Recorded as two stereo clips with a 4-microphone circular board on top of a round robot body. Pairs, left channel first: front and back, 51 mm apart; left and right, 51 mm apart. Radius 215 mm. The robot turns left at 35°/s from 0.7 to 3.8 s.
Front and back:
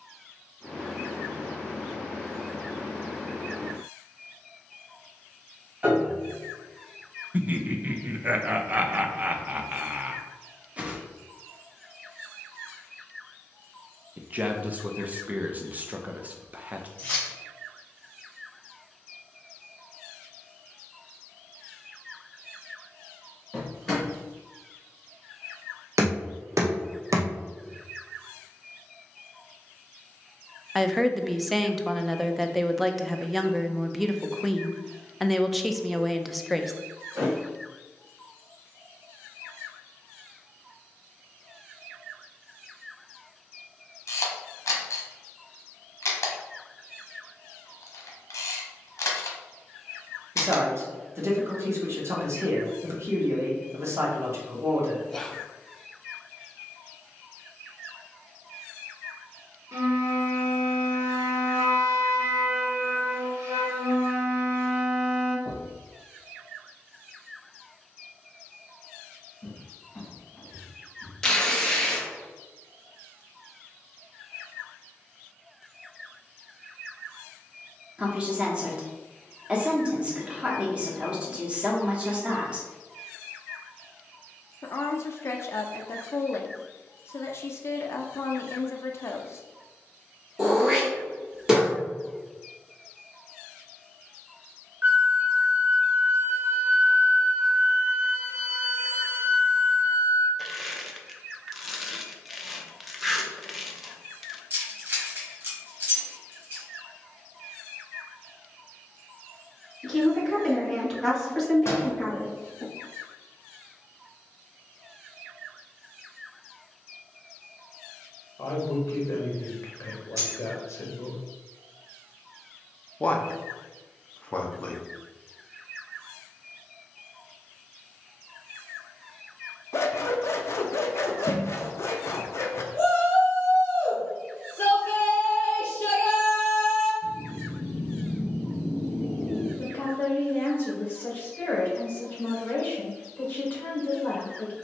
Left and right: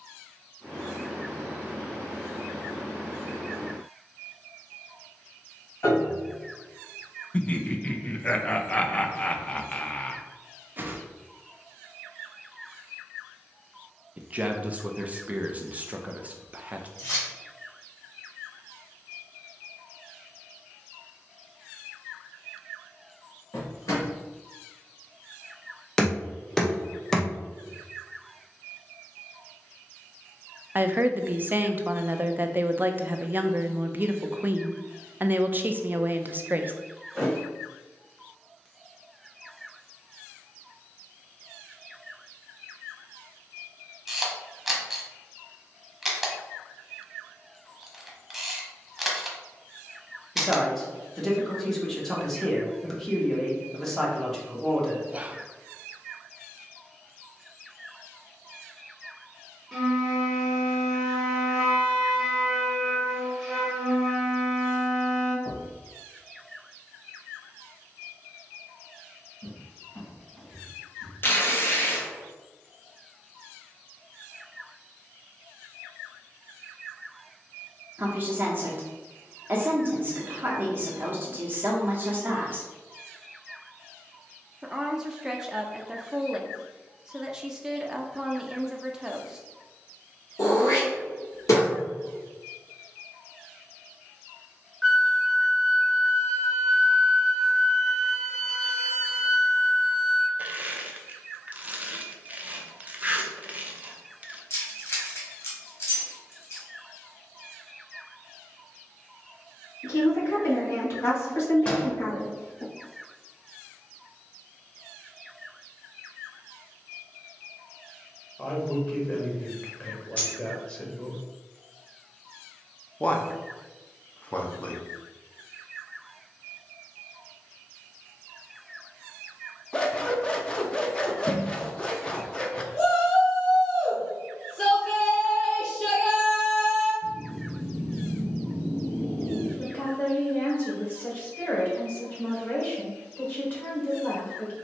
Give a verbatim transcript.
They jabbed us with their spears and struck at us with the hatchets. I have heard the bees saying to one another that they would like to have a younger and more beautiful queen, and they will chase me away in disgrace. Besides, the difficulties which atop us here are peculiarly of a psychological order. Confucius answered, "A sentence could hardly be supposed to do so much as that." Her arms were stretched up at their full length, so that she stood upon the ends of her toes. She came with a cup in her hand to ask for some baking powder. "I would give anything to paint like that," said Boy. "What?" flatly. But Katharine answered with such spirit and such moderation that she turned and laughed like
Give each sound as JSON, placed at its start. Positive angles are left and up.
{"t": 5.8, "sound": "a piano", "azimuth_deg": 120, "distance_m": 1.7}
{"t": 7.3, "sound": "laughter", "azimuth_deg": 140, "distance_m": 0.7}
{"t": 10.8, "sound": "a whoosh", "azimuth_deg": -125, "distance_m": 0.8}
{"t": 14.2, "sound": "a man speaking", "azimuth_deg": -140, "distance_m": 0.6}
{"t": 17.0, "sound": "keys jangling", "azimuth_deg": 60, "distance_m": 1.5}
{"t": 23.5, "sound": "a drawer", "azimuth_deg": 80, "distance_m": 1.5}
{"t": 26.0, "sound": "knocking", "azimuth_deg": 170, "distance_m": 0.6}
{"t": 30.8, "sound": "a woman speaking", "azimuth_deg": -95, "distance_m": 0.6}
{"t": 37.1, "sound": "a thud", "azimuth_deg": 170, "distance_m": 0.8}
{"t": 44.1, "sound": "a camera shutter", "azimuth_deg": 0, "distance_m": 1.0}
{"t": 50.4, "sound": "a man speaking", "azimuth_deg": 175, "distance_m": 1.4}
{"t": 55.1, "sound": "whispering", "azimuth_deg": -75, "distance_m": 0.7}
{"t": 59.7, "sound": "a flute", "azimuth_deg": -175, "distance_m": 1.6}
{"t": 65.5, "sound": "a thud", "azimuth_deg": 155, "distance_m": 1.0}
{"t": 69.4, "sound": "a cupboard door", "azimuth_deg": 70, "distance_m": 1.9}
{"t": 71.2, "sound": "tearing paper", "azimuth_deg": 70, "distance_m": 1.2}
{"t": 78.0, "sound": "a woman speaking", "azimuth_deg": -120, "distance_m": 1.1}
{"t": 84.6, "sound": "a woman speaking", "azimuth_deg": -10, "distance_m": 0.6}
{"t": 90.4, "sound": "throat clearing", "azimuth_deg": 100, "distance_m": 1.5}
{"t": 94.8, "sound": "a flute", "azimuth_deg": 175, "distance_m": 1.0}
{"t": 100.4, "sound": "crushing", "azimuth_deg": -95, "distance_m": 0.9}
{"t": 104.5, "sound": "keys jangling", "azimuth_deg": 125, "distance_m": 1.6}
{"t": 109.8, "sound": "a woman speaking", "azimuth_deg": 80, "distance_m": 1.8}
{"t": 111.7, "sound": "a door slam", "azimuth_deg": 25, "distance_m": 1.1}
{"t": 118.4, "sound": "a man speaking", "azimuth_deg": 25, "distance_m": 1.1}
{"t": 120.2, "sound": "a dropped coin", "azimuth_deg": 160, "distance_m": 1.0}
{"t": 123.0, "sound": "a man speaking", "azimuth_deg": 45, "distance_m": 0.9}
{"t": 129.7, "sound": "scissors", "azimuth_deg": 20, "distance_m": 0.6}
{"t": 132.8, "sound": "a shout", "azimuth_deg": 30, "distance_m": 1.2}
{"t": 137.0, "sound": "a whoosh", "azimuth_deg": 50, "distance_m": 1.6}
{"t": 139.6, "sound": "a woman speaking", "azimuth_deg": 45, "distance_m": 1.9}